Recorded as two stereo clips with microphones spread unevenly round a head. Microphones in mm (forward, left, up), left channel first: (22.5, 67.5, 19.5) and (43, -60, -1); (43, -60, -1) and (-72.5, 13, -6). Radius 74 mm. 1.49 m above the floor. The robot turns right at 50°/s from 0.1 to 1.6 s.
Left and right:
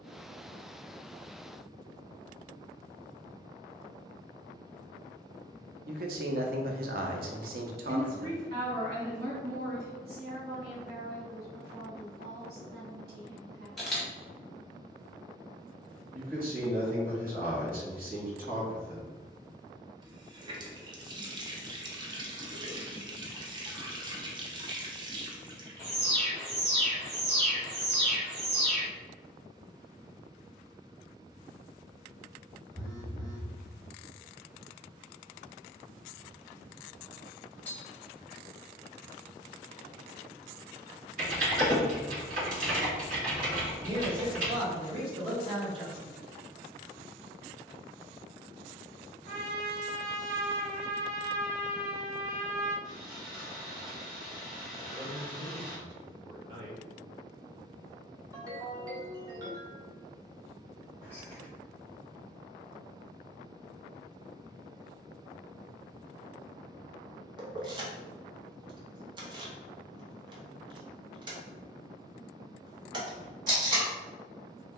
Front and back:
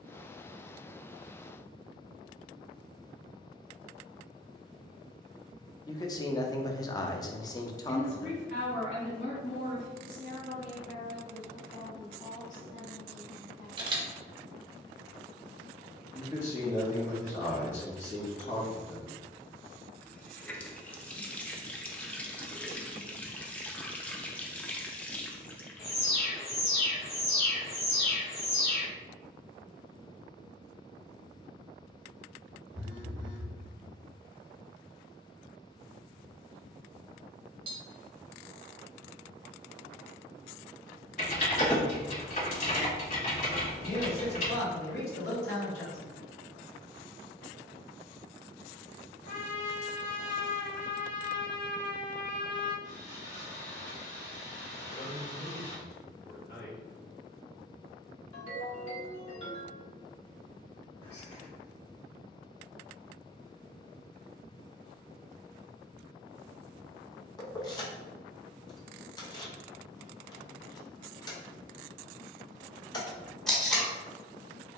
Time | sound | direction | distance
5.9 | a man speaking | 95° right | 0.6 m
7.9 | a woman speaking | 65° right | 1.8 m
10.0 | a woman speaking | 80° right | 1.3 m
13.8 | a camera shutter | 175° left | 0.8 m
16.1 | a man speaking | 65° right | 1.8 m
20.0 | a running tap | 90° right | 0.5 m
25.8 | an alarm | 40° right | 1.7 m
32.7 | a phone buzzing | 20° right | 1.8 m
37.7 | tapping | 155° left | 0.6 m
41.2 | typing on a keyboard | 60° right | 2.0 m
43.8 | a man speaking | 30° right | 1.4 m
49.3 | a trumpet | 50° right | 1.7 m
52.8 | sawing | 30° right | 1.7 m
54.8 | a man speaking | 25° right | 1.7 m
58.3 | a ringtone | 20° right | 1.3 m
61.0 | whispering | 15° right | 1.0 m
67.4 | keys jangling | 45° right | 0.7 m
73.5 | tape being pulled | 110° right | 1.2 m